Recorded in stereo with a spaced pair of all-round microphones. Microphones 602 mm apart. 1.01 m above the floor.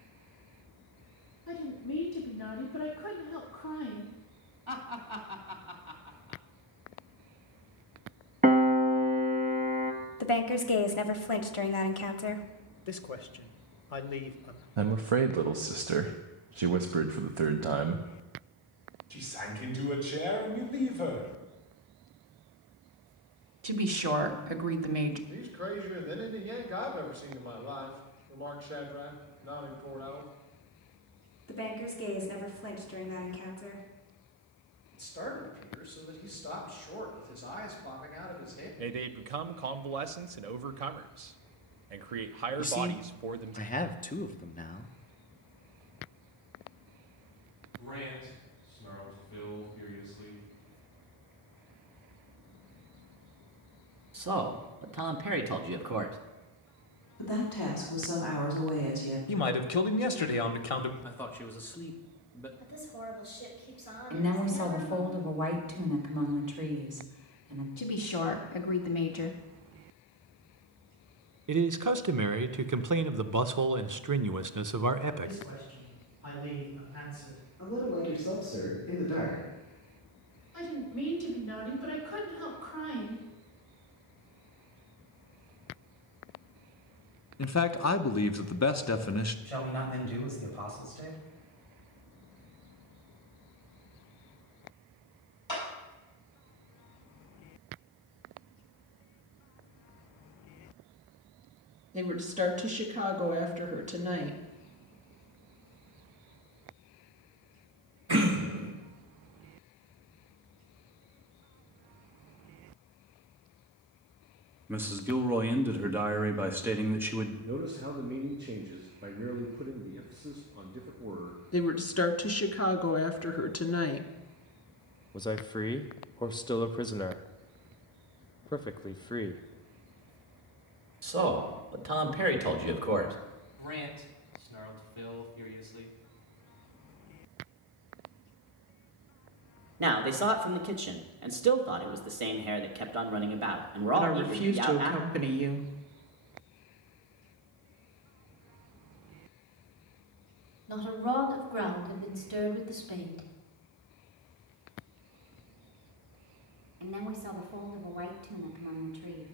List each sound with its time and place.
1.5 s a woman speaking: 35° left (ahead or behind), 1.5 m
4.7 s laughter: 50° right (ahead or behind), 2.5 m
8.4 s a piano: 15° right (ahead or behind), 0.8 m
10.2 s a woman speaking: 55° left (ahead or behind), 1.1 m
12.9 s a man speaking: 75° left (ahead or behind), 0.9 m
14.8 s a man speaking: 55° right (ahead or behind), 0.6 m
19.1 s a man speaking: 15° right (ahead or behind), 4 m
23.6 s a woman speaking: 70° right (ahead or behind), 1.1 m
25.3 s a man speaking: 25° right (ahead or behind), 2.5 m
31.5 s a woman speaking: 20° left (ahead or behind), 2.5 m
34.9 s a man speaking: 15° left (ahead or behind), 3.5 m
38.8 s a man speaking: 75° right (ahead or behind), 0.7 m
42.6 s a man speaking: 15° left (ahead or behind), 0.6 m
47.8 s a man speaking: 35° left (ahead or behind), 3.5 m
54.1 s a man speaking: 35° right (ahead or behind), 0.9 m
57.2 s a woman speaking: 40° left (ahead or behind), 2.5 m
59.3 s a man speaking: 65° left (ahead or behind), 0.9 m
61.0 s a man speaking: 5° left (ahead or behind), 1.3 m
62.6 s a woman speaking: 15° left (ahead or behind), 4 m
64.1 s a woman speaking: 30° right (ahead or behind), 2.5 m
67.8 s a woman speaking: 50° left (ahead or behind), 0.9 m
71.5 s a man speaking: 35° right (ahead or behind), 0.5 m
75.2 s a man speaking: 30° left (ahead or behind), 6 m
77.6 s a man speaking: 25° left (ahead or behind), 4 m
80.5 s a woman speaking: 50° left (ahead or behind), 5.5 m
87.4 s a man speaking: 30° left (ahead or behind), 0.6 m
89.5 s a man speaking: 60° left (ahead or behind), 6 m
95.5 s a clap: 35° left (ahead or behind), 5.5 m
101.9 s a woman speaking: 10° right (ahead or behind), 1.6 m
108.1 s throat clearing: 40° right (ahead or behind), 3 m
114.7 s a man speaking: 5° right (ahead or behind), 1.0 m
117.4 s a man speaking: 15° right (ahead or behind), 1.2 m
121.5 s a woman speaking: 25° left (ahead or behind), 0.8 m
125.1 s a man speaking: 10° left (ahead or behind), 0.5 m
131.0 s a man speaking: 70° right (ahead or behind), 1.5 m
133.6 s a man speaking: 50° left (ahead or behind), 2.5 m
139.8 s a man speaking: 55° right (ahead or behind), 1.4 m
143.9 s a woman speaking: 40° right (ahead or behind), 1.4 m
150.7 s a woman speaking: 45° left (ahead or behind), 2.5 m
156.8 s a woman speaking: 60° right (ahead or behind), 1.6 m